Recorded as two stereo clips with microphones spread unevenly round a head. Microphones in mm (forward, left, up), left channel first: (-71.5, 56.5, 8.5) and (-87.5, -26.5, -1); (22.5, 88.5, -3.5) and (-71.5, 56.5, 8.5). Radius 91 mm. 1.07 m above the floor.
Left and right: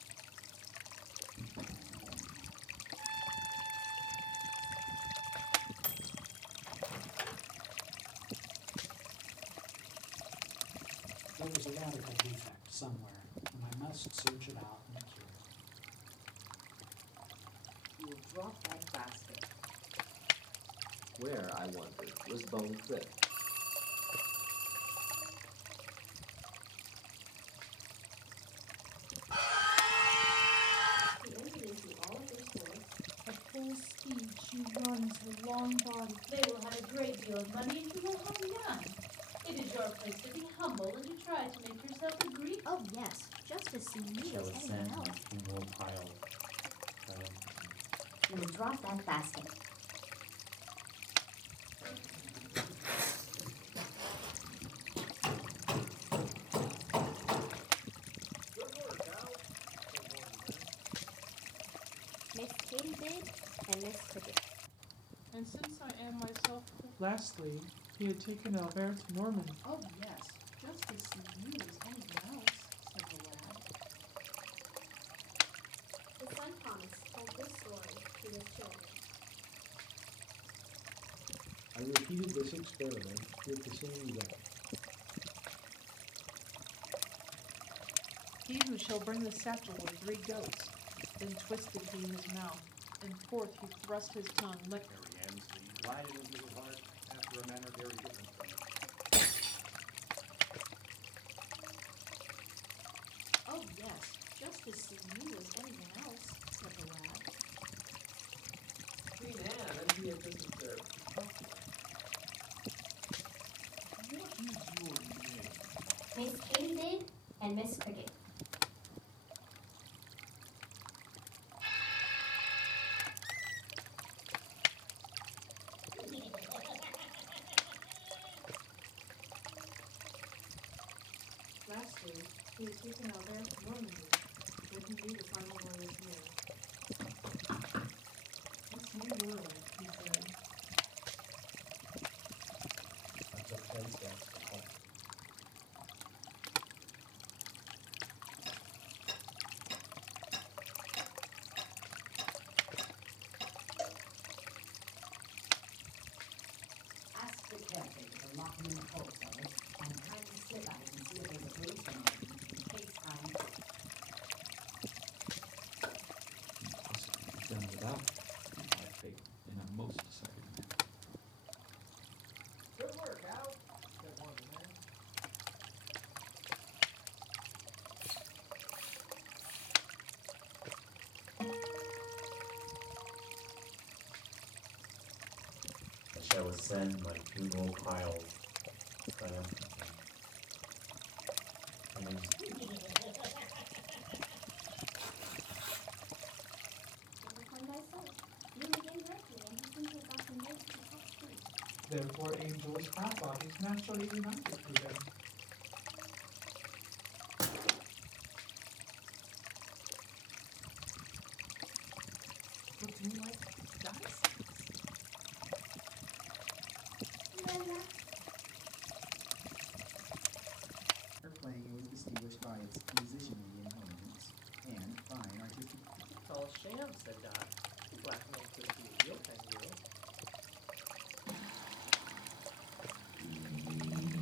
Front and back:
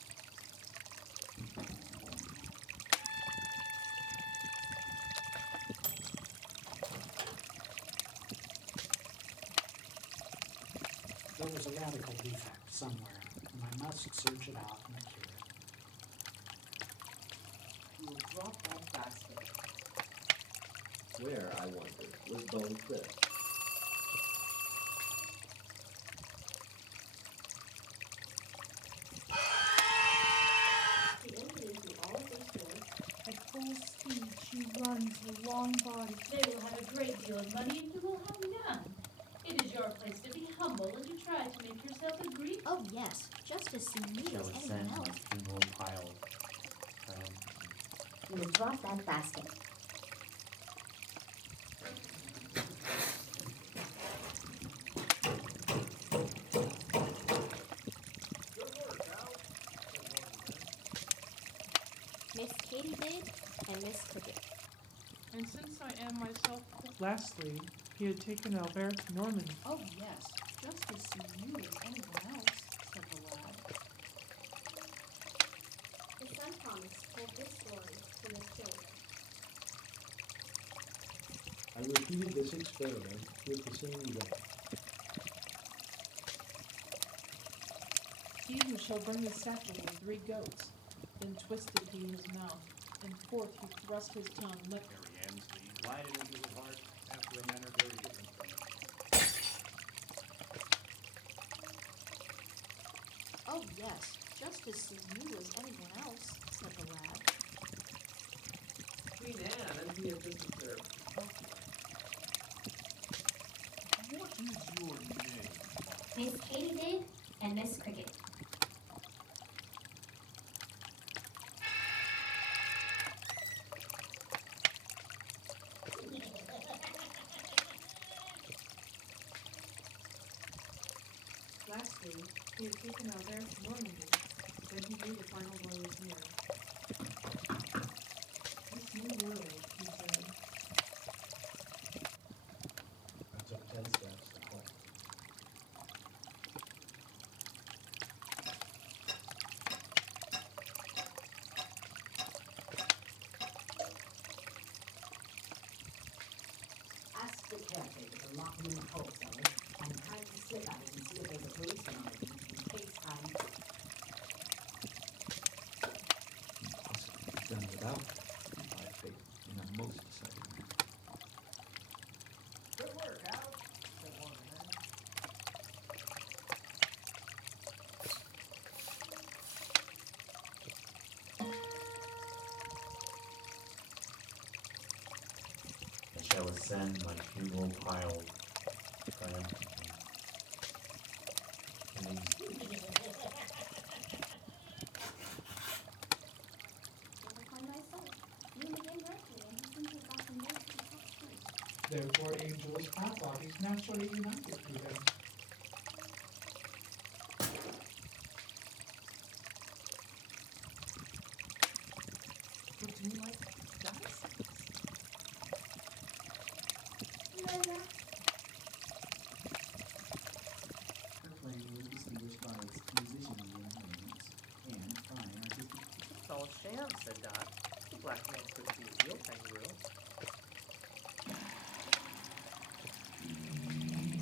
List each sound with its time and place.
1.4 s footsteps: 75° right, 2.5 m; by 2.8 s 20° right, 2.5 m
3.0 s a trumpet: 125° right, 0.9 m
5.8 s a microwave: 155° left, 0.6 m
11.4 s a man speaking: 85° left, 1.7 m
18.0 s a woman speaking: 165° left, 2 m
21.2 s a man speaking: 130° right, 1.2 m
23.3 s a phone ringing: 45° right, 0.8 m
29.3 s a scream: 35° right, 3 m
31.2 s a woman speaking: 40° right, 3 m
33.3 s a woman speaking: 70° right, 0.8 m
36.3 s a woman speaking: 35° right, 4 m
42.6 s a woman speaking: 10° left, 1.0 m
44.2 s a man speaking: 75° right, 1.2 m
48.3 s a woman speaking: 140° left, 2 m
51.8 s footsteps: 125° left, 1.3 m; by 55.1 s 95° right, 2 m
55.2 s hammering: 15° right, 2.5 m
58.5 s a man speaking: 35° right, 3.5 m
62.3 s a woman speaking: straight ahead, 0.6 m
65.3 s a woman speaking: 115° left, 1.6 m
67.0 s a woman speaking: 65° right, 0.6 m
69.6 s a woman speaking: 55° left, 1.2 m
76.2 s a woman speaking: 100° right, 2 m
81.8 s a man speaking: 45° right, 0.8 m
88.5 s a woman speaking: 175° right, 1.5 m
94.9 s a man speaking: 65° right, 1.0 m
99.1 s breaking glass: 85° right, 2 m
103.5 s a woman speaking: 65° left, 1.4 m
109.2 s a woman speaking: 35° right, 4 m
114.0 s a man speaking: 65° left, 1.3 m
116.1 s a woman speaking: 35° right, 4.5 m
121.6 s an alarm: 85° right, 2.5 m
123.2 s a squeak: 175° left, 2.5 m
125.9 s laughter: 60° right, 4 m
131.7 s a woman speaking: 40° right, 3.5 m
137.0 s knocking: 70° right, 3 m
138.7 s a woman speaking: 30° right, 4 m
143.3 s a man speaking: 50° right, 4 m
148.4 s hammering: 50° right, 4 m
153.8 s a cowbell: 165° left, 1.4 m
157.1 s a man speaking: 60° right, 3 m
163.4 s chopping: 105° left, 2.5 m
166.6 s a man speaking: 50° right, 1.2 m
172.8 s a man speaking: 75° right, 4 m
178.0 s a splash: 145° left, 3 m
181.4 s a guitar: 145° left, 1.3 m
186.2 s a man speaking: 40° right, 4.5 m
192.4 s laughter: 55° right, 2.5 m
194.9 s tearing paper: 70° right, 3.5 m
197.2 s a woman speaking: 55° right, 1.8 m
201.9 s a man speaking: 25° right, 3 m
207.4 s a gunshot: 105° right, 1.1 m
212.8 s a woman speaking: 140° left, 1.2 m
217.3 s a child speaking: 30° right, 4 m
221.2 s a man speaking: 150° right, 1.8 m
226.1 s a man speaking: 80° left, 1.4 m
231.3 s singing: 95° right, 1.1 m